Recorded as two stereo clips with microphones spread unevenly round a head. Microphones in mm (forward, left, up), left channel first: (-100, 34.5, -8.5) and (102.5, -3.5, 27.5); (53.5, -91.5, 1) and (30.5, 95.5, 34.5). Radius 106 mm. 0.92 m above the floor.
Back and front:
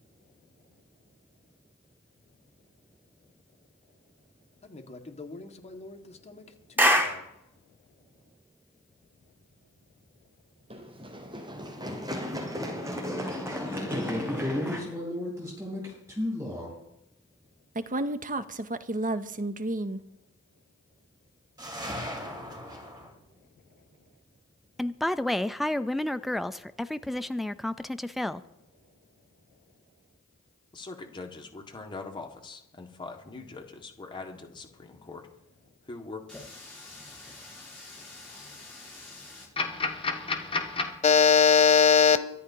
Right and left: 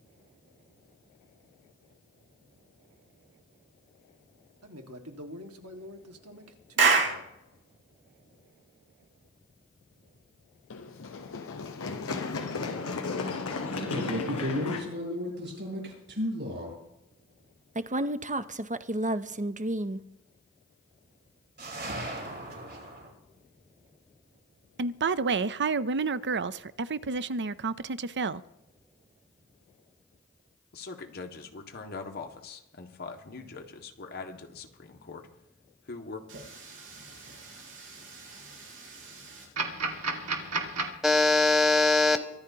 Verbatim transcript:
I've neglected the warning, so I lowered the stomach too far. The stomach too long. Like one who talks of what he loves in dream. And by the way, hire women or girls for every position they are competent to fill. Circuit judges were turned out of office, and five new judges were added to the Supreme Court, who were...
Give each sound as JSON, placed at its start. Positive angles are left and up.
{"t": 4.6, "sound": "a man speaking", "azimuth_deg": 110, "distance_m": 1.8}
{"t": 6.8, "sound": "a clap", "azimuth_deg": 70, "distance_m": 2.0}
{"t": 10.7, "sound": "running footsteps", "azimuth_deg": -70, "distance_m": 2.0}
{"t": 13.8, "sound": "a man speaking", "azimuth_deg": 65, "distance_m": 8.5}
{"t": 17.8, "sound": "a woman speaking", "azimuth_deg": 45, "distance_m": 0.7}
{"t": 21.6, "sound": "a whoosh", "azimuth_deg": 65, "distance_m": 5.5}
{"t": 24.8, "sound": "a woman speaking", "azimuth_deg": 85, "distance_m": 0.6}
{"t": 30.7, "sound": "a man speaking", "azimuth_deg": -125, "distance_m": 1.8}
{"t": 36.3, "sound": "a running tap", "azimuth_deg": 80, "distance_m": 8.0}
{"t": 39.6, "sound": "ticking", "azimuth_deg": 105, "distance_m": 2.0}
{"t": 41.0, "sound": "a buzzer", "azimuth_deg": 150, "distance_m": 0.7}